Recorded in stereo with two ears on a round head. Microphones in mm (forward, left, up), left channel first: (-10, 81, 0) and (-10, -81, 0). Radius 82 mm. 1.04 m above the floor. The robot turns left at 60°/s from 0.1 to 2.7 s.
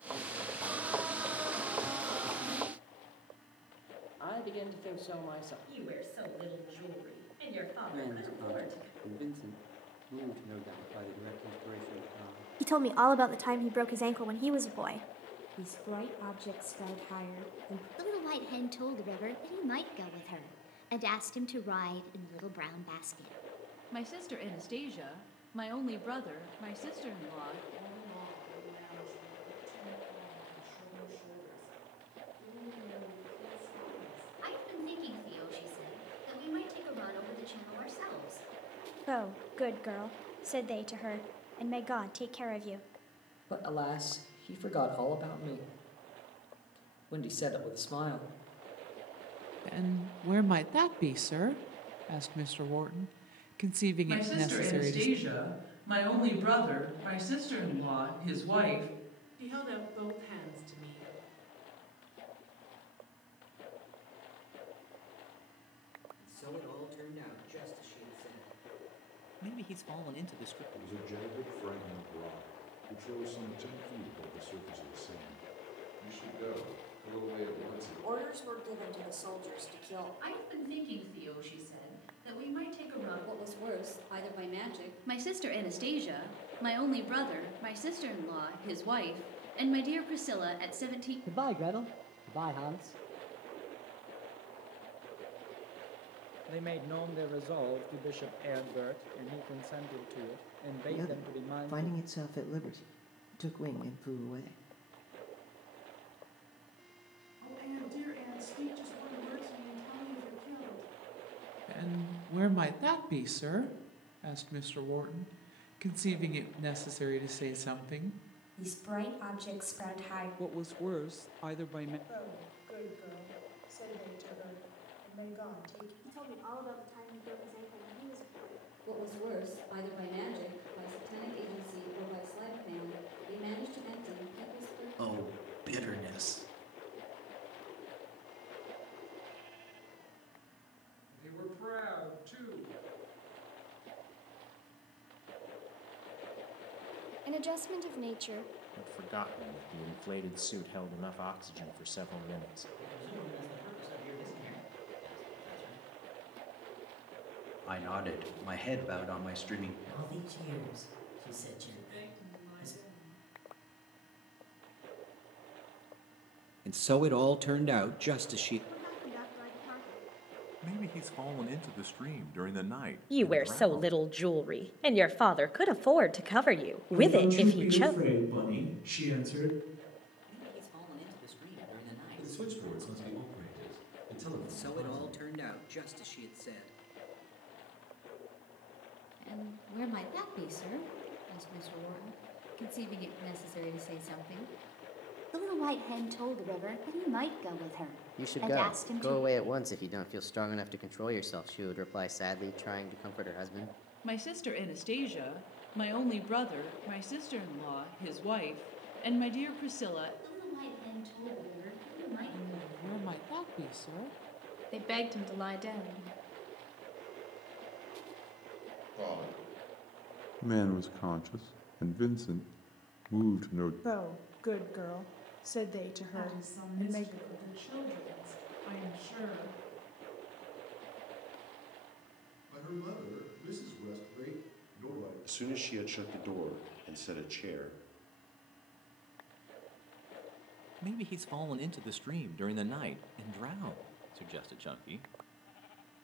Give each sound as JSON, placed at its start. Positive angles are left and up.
{"t": 4.2, "sound": "a woman speaking", "side_deg": 25, "distance_m": 1.9}
{"t": 5.7, "sound": "a woman speaking", "side_deg": -85, "distance_m": 6.5}
{"t": 7.9, "sound": "a man speaking", "side_deg": -30, "distance_m": 1.7}
{"t": 12.6, "sound": "a woman speaking", "side_deg": -10, "distance_m": 0.6}
{"t": 15.6, "sound": "a woman speaking", "side_deg": 30, "distance_m": 1.1}
{"t": 18.0, "sound": "a woman speaking", "side_deg": 55, "distance_m": 1.1}
{"t": 23.9, "sound": "a woman speaking", "side_deg": 0, "distance_m": 1.1}
{"t": 27.8, "sound": "a woman speaking", "side_deg": -45, "distance_m": 8.5}
{"t": 34.4, "sound": "a woman speaking", "side_deg": -75, "distance_m": 4.5}
{"t": 39.1, "sound": "a woman speaking", "side_deg": -5, "distance_m": 0.7}
{"t": 43.5, "sound": "a man speaking", "side_deg": 30, "distance_m": 1.9}
{"t": 49.6, "sound": "a woman speaking", "side_deg": -50, "distance_m": 0.6}
{"t": 54.1, "sound": "a woman speaking", "side_deg": -70, "distance_m": 7.0}
{"t": 59.4, "sound": "a woman speaking", "side_deg": -65, "distance_m": 4.0}
{"t": 66.2, "sound": "a man speaking", "side_deg": 45, "distance_m": 3.0}
{"t": 69.4, "sound": "a man speaking", "side_deg": 40, "distance_m": 1.1}
{"t": 70.7, "sound": "a man speaking", "side_deg": 20, "distance_m": 2.0}
{"t": 76.0, "sound": "a man speaking", "side_deg": -35, "distance_m": 6.0}
{"t": 78.0, "sound": "a woman speaking", "side_deg": -25, "distance_m": 3.5}
{"t": 80.2, "sound": "a woman speaking", "side_deg": -80, "distance_m": 7.5}
{"t": 83.3, "sound": "a woman speaking", "side_deg": -40, "distance_m": 3.0}
{"t": 85.1, "sound": "a woman speaking", "side_deg": -50, "distance_m": 1.8}
{"t": 91.3, "sound": "a man speaking", "side_deg": -20, "distance_m": 0.6}
{"t": 96.5, "sound": "a man speaking", "side_deg": -50, "distance_m": 0.6}
{"t": 100.9, "sound": "a man speaking", "side_deg": 20, "distance_m": 0.8}
{"t": 107.4, "sound": "a woman speaking", "side_deg": -75, "distance_m": 9.0}
{"t": 111.7, "sound": "a woman speaking", "side_deg": -60, "distance_m": 1.3}
{"t": 118.6, "sound": "a woman speaking", "side_deg": 0, "distance_m": 6.5}
{"t": 120.4, "sound": "a woman speaking", "side_deg": 0, "distance_m": 0.6}
{"t": 122.1, "sound": "a woman speaking", "side_deg": 20, "distance_m": 5.0}
{"t": 126.0, "sound": "a woman speaking", "side_deg": -15, "distance_m": 2.5}
{"t": 128.9, "sound": "a woman speaking", "side_deg": -50, "distance_m": 4.0}
{"t": 135.0, "sound": "a man speaking", "side_deg": -75, "distance_m": 1.8}
{"t": 141.1, "sound": "a woman speaking", "side_deg": -80, "distance_m": 8.0}
{"t": 147.3, "sound": "a woman speaking", "side_deg": -30, "distance_m": 0.8}
{"t": 148.8, "sound": "a man speaking", "side_deg": 25, "distance_m": 1.1}
{"t": 152.8, "sound": "a man speaking", "side_deg": -45, "distance_m": 6.0}
{"t": 157.6, "sound": "a man speaking", "side_deg": 5, "distance_m": 2.5}
{"t": 159.9, "sound": "a man speaking", "side_deg": -85, "distance_m": 5.5}
{"t": 161.7, "sound": "a woman speaking", "side_deg": -85, "distance_m": 9.5}
{"t": 166.7, "sound": "a man speaking", "side_deg": -35, "distance_m": 0.6}
{"t": 168.7, "sound": "a woman speaking", "side_deg": 75, "distance_m": 1.6}
{"t": 170.6, "sound": "a man speaking", "side_deg": -10, "distance_m": 0.8}
{"t": 173.1, "sound": "a woman speaking", "side_deg": 0, "distance_m": 0.6}
{"t": 176.9, "sound": "a woman speaking", "side_deg": -55, "distance_m": 9.5}
{"t": 180.3, "sound": "a man speaking", "side_deg": -30, "distance_m": 3.0}
{"t": 182.2, "sound": "a man speaking", "side_deg": -60, "distance_m": 4.5}
{"t": 184.4, "sound": "a man speaking", "side_deg": 60, "distance_m": 1.8}
{"t": 189.2, "sound": "a woman speaking", "side_deg": 55, "distance_m": 1.9}
{"t": 195.3, "sound": "a woman speaking", "side_deg": -15, "distance_m": 1.5}
{"t": 198.2, "sound": "a man speaking", "side_deg": 20, "distance_m": 0.6}
{"t": 204.0, "sound": "a woman speaking", "side_deg": 40, "distance_m": 1.3}
{"t": 210.2, "sound": "a woman speaking", "side_deg": -60, "distance_m": 7.5}
{"t": 212.2, "sound": "a woman speaking", "side_deg": 30, "distance_m": 0.8}
{"t": 214.7, "sound": "a woman speaking", "side_deg": 0, "distance_m": 1.8}
{"t": 219.0, "sound": "a man speaking", "side_deg": -20, "distance_m": 5.0}
{"t": 220.4, "sound": "a man speaking", "side_deg": 20, "distance_m": 0.7}
{"t": 223.8, "sound": "a woman speaking", "side_deg": 20, "distance_m": 1.2}
{"t": 226.1, "sound": "a woman speaking", "side_deg": -80, "distance_m": 7.0}
{"t": 232.5, "sound": "a man speaking", "side_deg": -75, "distance_m": 8.5}
{"t": 235.2, "sound": "a man speaking", "side_deg": -45, "distance_m": 2.0}
{"t": 240.8, "sound": "a man speaking", "side_deg": -30, "distance_m": 0.7}